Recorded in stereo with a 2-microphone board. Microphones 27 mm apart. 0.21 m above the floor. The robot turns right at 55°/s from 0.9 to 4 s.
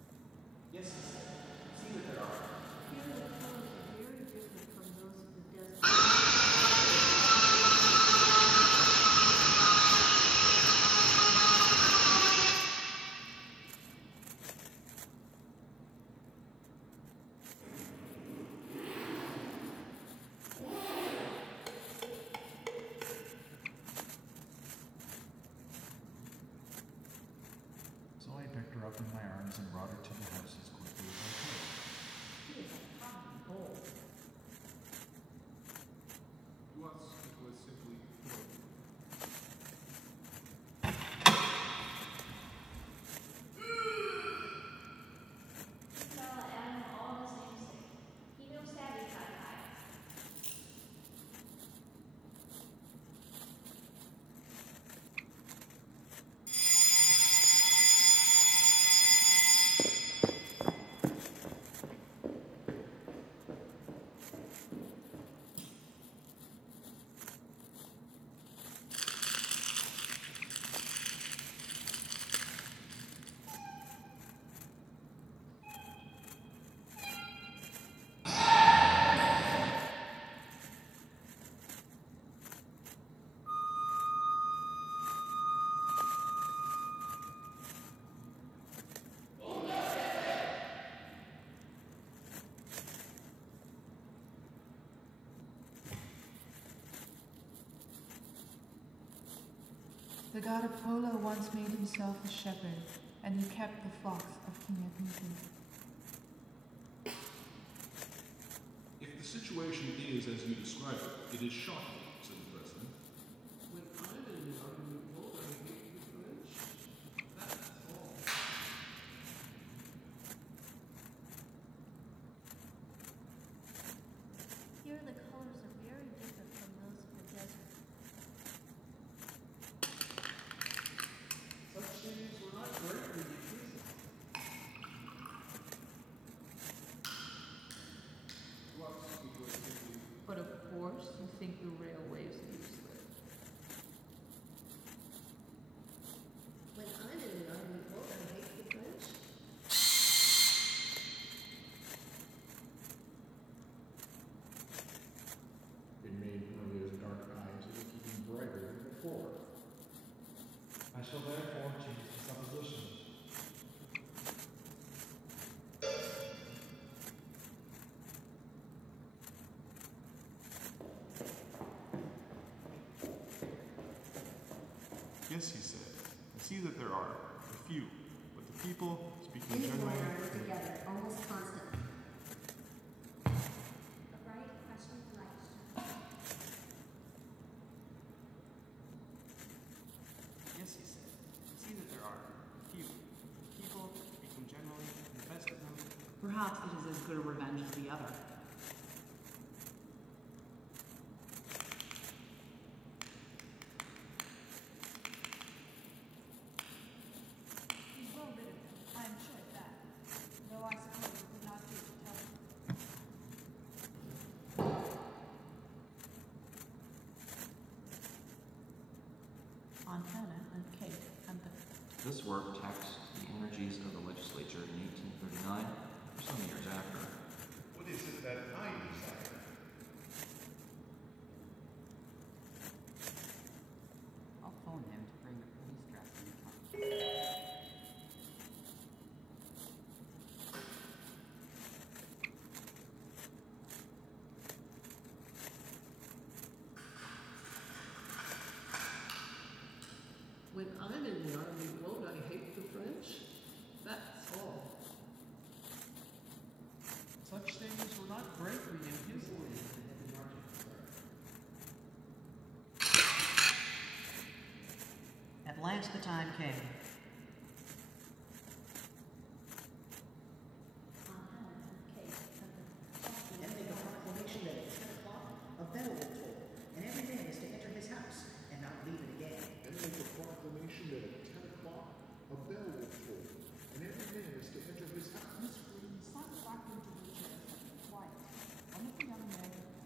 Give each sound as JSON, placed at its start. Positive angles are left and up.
{"t": 0.7, "sound": "a man speaking", "azimuth_deg": -120, "distance_m": 8.0}
{"t": 2.9, "sound": "a woman speaking", "azimuth_deg": 55, "distance_m": 2.0}
{"t": 5.8, "sound": "a scream", "side_deg": 55, "distance_m": 2.0}
{"t": 17.6, "sound": "a zipper", "side_deg": -65, "distance_m": 5.0}
{"t": 21.7, "sound": "dishes clattering", "side_deg": -5, "distance_m": 1.1}
{"t": 28.2, "sound": "a man speaking", "side_deg": 20, "distance_m": 1.2}
{"t": 30.9, "sound": "a splash", "side_deg": -45, "distance_m": 7.0}
{"t": 32.5, "sound": "a woman speaking", "side_deg": 70, "distance_m": 5.0}
{"t": 36.7, "sound": "a man speaking", "side_deg": -5, "distance_m": 2.5}
{"t": 40.8, "sound": "a door slam", "side_deg": -25, "distance_m": 0.9}
{"t": 43.6, "sound": "a scream", "side_deg": 60, "distance_m": 7.0}
{"t": 46.0, "sound": "a woman speaking", "side_deg": 70, "distance_m": 7.5}
{"t": 50.1, "sound": "a dropped coin", "side_deg": 45, "distance_m": 1.2}
{"t": 56.5, "sound": "a fire alarm", "side_deg": 55, "distance_m": 6.0}
{"t": 59.8, "sound": "footsteps", "side_deg": 65, "distance_m": 0.6}
{"t": 65.6, "sound": "a clunk", "side_deg": -45, "distance_m": 1.2}
{"t": 68.9, "sound": "chopping", "side_deg": 30, "distance_m": 0.5}
{"t": 73.5, "sound": "a cat meowing", "side_deg": -15, "distance_m": 4.0}
{"t": 78.2, "sound": "a shout", "side_deg": -5, "distance_m": 2.5}
{"t": 83.5, "sound": "a flute", "side_deg": -15, "distance_m": 1.0}
{"t": 89.4, "sound": "a shout", "side_deg": 25, "distance_m": 3.5}
{"t": 95.8, "sound": "tearing paper", "side_deg": -75, "distance_m": 2.0}
{"t": 100.3, "sound": "a woman speaking", "side_deg": -5, "distance_m": 1.0}
{"t": 107.1, "sound": "a snare drum", "side_deg": -50, "distance_m": 1.3}
{"t": 109.0, "sound": "a man speaking", "side_deg": 15, "distance_m": 2.5}
{"t": 113.7, "sound": "a woman speaking", "side_deg": -35, "distance_m": 2.5}
{"t": 118.3, "sound": "a clap", "side_deg": -10, "distance_m": 3.5}
{"t": 124.8, "sound": "a woman speaking", "side_deg": -20, "distance_m": 1.0}
{"t": 129.8, "sound": "crushing", "side_deg": 60, "distance_m": 0.6}
{"t": 131.7, "sound": "a woman speaking", "side_deg": 10, "distance_m": 5.0}
{"t": 134.3, "sound": "a clink", "side_deg": -60, "distance_m": 1.2}
{"t": 137.0, "sound": "a crack", "side_deg": 0, "distance_m": 4.0}
{"t": 138.7, "sound": "a man speaking", "side_deg": 30, "distance_m": 6.0}
{"t": 140.3, "sound": "a woman speaking", "side_deg": -35, "distance_m": 1.5}
{"t": 146.7, "sound": "a woman speaking", "side_deg": 15, "distance_m": 3.0}
{"t": 149.7, "sound": "a drill", "side_deg": 10, "distance_m": 2.5}
{"t": 156.0, "sound": "a man speaking", "side_deg": 35, "distance_m": 3.5}
{"t": 160.9, "sound": "a man speaking", "side_deg": 60, "distance_m": 5.0}
{"t": 165.8, "sound": "a cowbell", "side_deg": 60, "distance_m": 4.0}
{"t": 170.8, "sound": "footsteps", "side_deg": -70, "distance_m": 4.5}
{"t": 175.3, "sound": "a man speaking", "side_deg": -40, "distance_m": 1.2}
{"t": 179.5, "sound": "a woman speaking", "side_deg": 0, "distance_m": 1.8}
{"t": 181.7, "sound": "a thud", "side_deg": -80, "distance_m": 2.5}
{"t": 184.1, "sound": "a woman speaking", "side_deg": -5, "distance_m": 3.5}
{"t": 185.8, "sound": "a splash", "side_deg": 70, "distance_m": 3.0}
{"t": 190.6, "sound": "a man speaking", "side_deg": -35, "distance_m": 1.4}
{"t": 196.2, "sound": "a woman speaking", "side_deg": -45, "distance_m": 1.7}
{"t": 201.5, "sound": "tapping", "side_deg": -50, "distance_m": 0.7}
{"t": 207.9, "sound": "a woman speaking", "side_deg": 0, "distance_m": 1.2}
{"t": 212.3, "sound": "tape being pulled", "side_deg": 60, "distance_m": 0.6}
{"t": 213.9, "sound": "a doorbell", "side_deg": 65, "distance_m": 5.0}
{"t": 219.9, "sound": "a woman speaking", "side_deg": -30, "distance_m": 1.2}
{"t": 222.0, "sound": "a man speaking", "side_deg": 45, "distance_m": 2.0}
{"t": 227.6, "sound": "a man speaking", "side_deg": 10, "distance_m": 4.0}
{"t": 234.4, "sound": "a man speaking", "side_deg": -10, "distance_m": 1.1}
{"t": 236.7, "sound": "a ringtone", "side_deg": 25, "distance_m": 3.0}
{"t": 240.5, "sound": "a snare drum", "side_deg": 30, "distance_m": 2.0}
{"t": 246.8, "sound": "scissors", "side_deg": 45, "distance_m": 6.5}
{"t": 249.1, "sound": "a crack", "side_deg": 10, "distance_m": 4.5}
{"t": 250.5, "sound": "a woman speaking", "side_deg": -45, "distance_m": 2.5}
{"t": 257.2, "sound": "a woman speaking", "side_deg": -15, "distance_m": 1.1}
{"t": 259.1, "sound": "a man speaking", "side_deg": -65, "distance_m": 3.0}
{"t": 262.8, "sound": "a camera shutter", "side_deg": -15, "distance_m": 0.6}
{"t": 265.4, "sound": "a man speaking", "side_deg": 25, "distance_m": 1.2}
{"t": 271.1, "sound": "a woman speaking", "side_deg": -20, "distance_m": 5.0}
{"t": 273.4, "sound": "a man speaking", "side_deg": 10, "distance_m": 3.0}
{"t": 279.6, "sound": "a man speaking", "side_deg": -45, "distance_m": 3.0}
{"t": 285.4, "sound": "a woman speaking", "side_deg": 25, "distance_m": 1.1}